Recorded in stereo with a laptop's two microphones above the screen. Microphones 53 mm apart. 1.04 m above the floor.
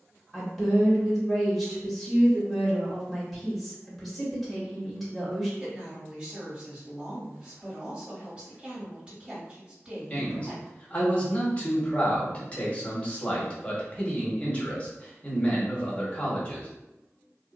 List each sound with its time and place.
0.3 s a woman speaking: centre (ahead or behind), 1.4 m
5.6 s a woman speaking: 15° right (ahead or behind), 1.9 m
10.1 s a man speaking: 25° left (ahead or behind), 1.2 m